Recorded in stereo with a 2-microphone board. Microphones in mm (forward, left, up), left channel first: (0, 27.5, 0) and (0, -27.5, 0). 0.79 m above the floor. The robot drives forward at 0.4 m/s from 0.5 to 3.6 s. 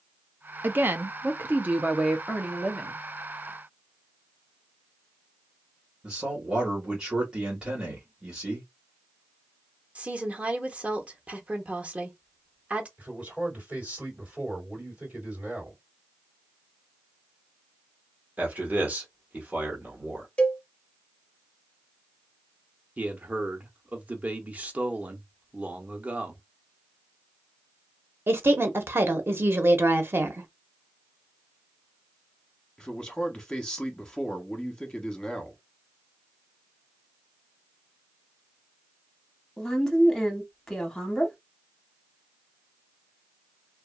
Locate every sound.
0.6 s a woman speaking: 35° right (ahead or behind), 0.5 m; by 3.0 s 20° right (ahead or behind), 1.0 m
6.0 s a man speaking: 15° right (ahead or behind), 1.3 m
9.9 s a woman speaking: 25° right (ahead or behind), 0.8 m
13.0 s a man speaking: 25° right (ahead or behind), 2.5 m
18.4 s a man speaking: 25° right (ahead or behind), 1.2 m
20.4 s a cowbell: 25° left (ahead or behind), 0.5 m
23.0 s a man speaking: 25° right (ahead or behind), 0.8 m
28.3 s a woman speaking: 45° right (ahead or behind), 0.7 m
32.8 s a man speaking: 15° left (ahead or behind), 1.1 m
39.6 s a woman speaking: 15° left (ahead or behind), 1.1 m